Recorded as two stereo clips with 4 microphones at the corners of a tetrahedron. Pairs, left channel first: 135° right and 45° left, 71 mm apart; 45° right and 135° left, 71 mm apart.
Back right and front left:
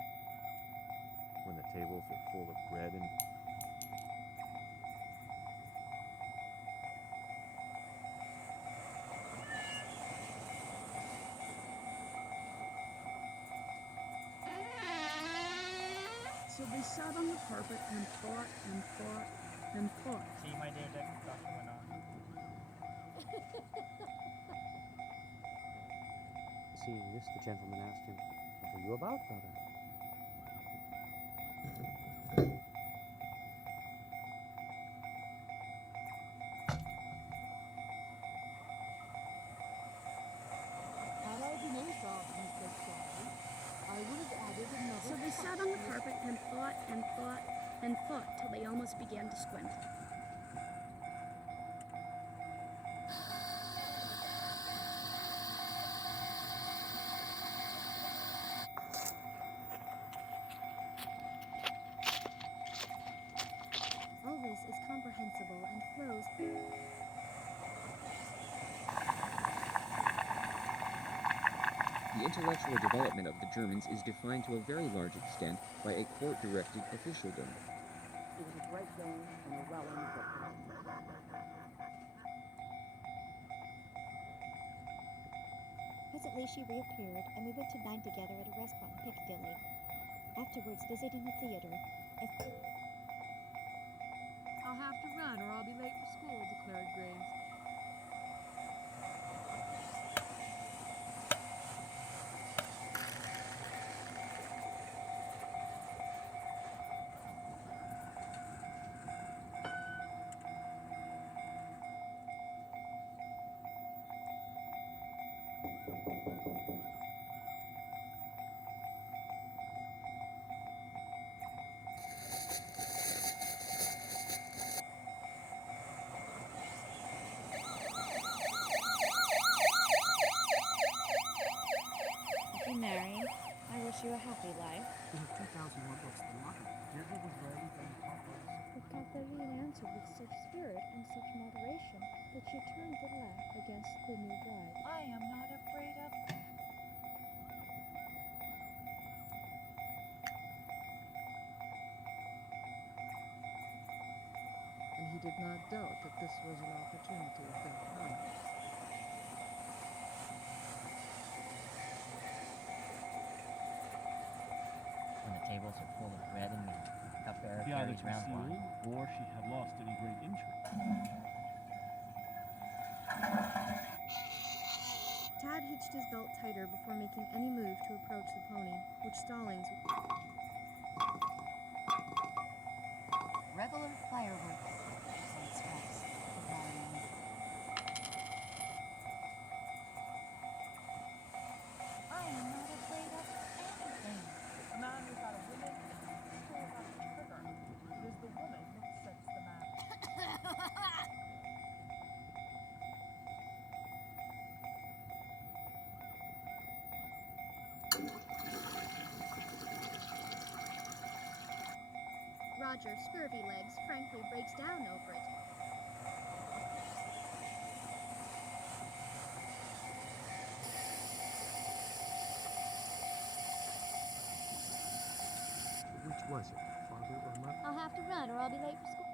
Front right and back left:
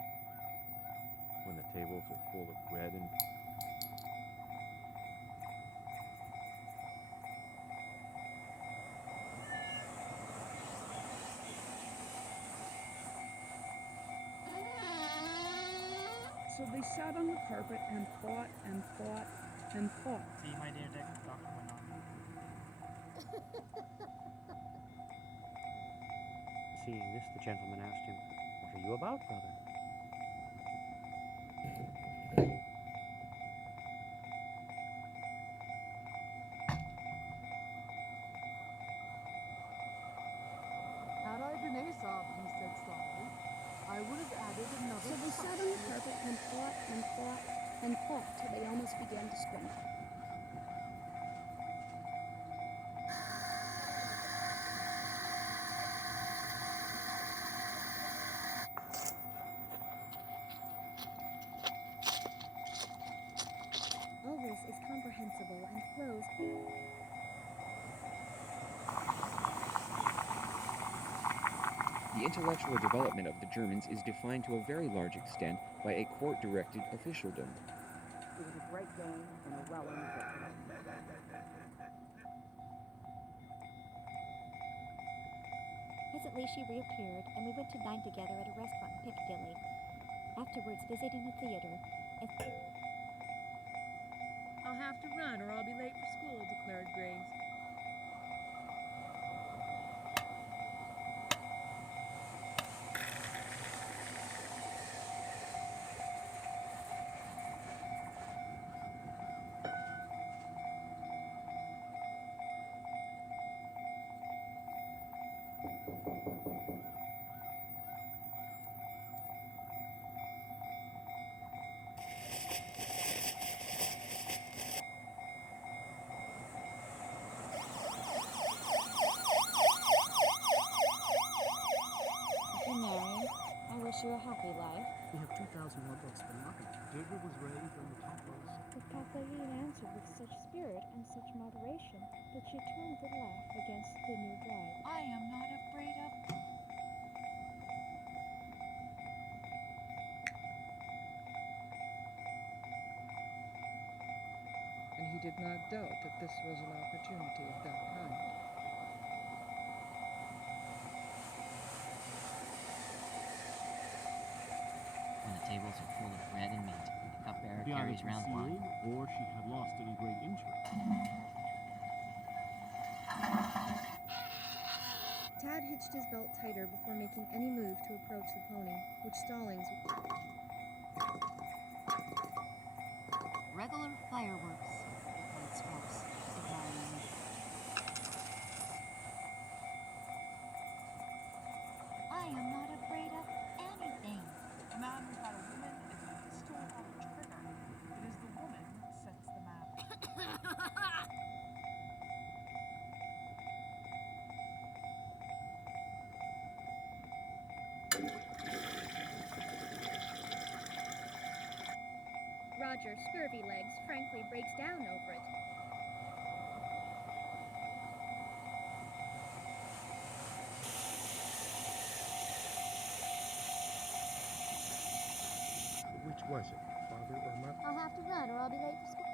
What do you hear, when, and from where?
1.4 s a man speaking: 5° right
3.2 s a clink: 75° right
9.4 s a cat meowing: 20° right
14.4 s a squeak: 45° right
16.5 s a woman speaking: 165° right
20.4 s a man speaking: 10° right
23.1 s a giggle: 170° left
26.8 s a man speaking: 55° left
31.6 s a doorbell: 160° right
36.7 s knocking: 30° right
41.2 s a woman speaking: 45° left
45.0 s a woman speaking: 40° right
53.1 s crushing: 170° right
58.8 s footsteps: 90° left; by 64.1 s 150° left
64.2 s a woman speaking: 75° left
66.4 s a piano: 130° left
68.9 s boiling: 55° right
72.1 s a man speaking: 125° right
78.4 s a woman speaking: 5° left
79.8 s laughter: 65° left
86.1 s a woman speaking: 155° right
92.4 s a clunk: 50° left
94.6 s a woman speaking: 40° left
100.2 s a clunk: 125° right
102.9 s a rattle: 110° right
109.6 s a piano: 145° left
115.6 s knocking: 50° left
122.0 s tearing paper: 120° right
127.5 s a siren: 55° right; by 133.5 s 20° right
132.5 s a woman speaking: 40° right
135.1 s a man speaking: 85° right
136.9 s a man speaking: 15° left
138.8 s a woman speaking: 105° right
144.8 s a woman speaking: 130° right
146.3 s a microwave: 40° right
150.3 s a finger snap: 40° left
155.0 s a woman speaking: 120° right
165.2 s a man speaking: 130° right
167.7 s a man speaking: 10° right
170.6 s a toilet flushing: 120° right
174.1 s cutlery clinking: 160° right
175.4 s a woman speaking: 85° right
179.8 s knocking: 120° left
183.5 s a woman speaking: 135° right
187.8 s a dropped coin: 110° left
192.1 s a woman speaking: 120° right
194.7 s a woman speaking: 135° right
199.8 s a cough: 100° right
207.9 s a toilet flushing: 150° right
212.6 s a woman speaking: 110° right
220.6 s frying: 50° left
225.9 s a man speaking: 65° left
227.6 s a woman speaking: 40° right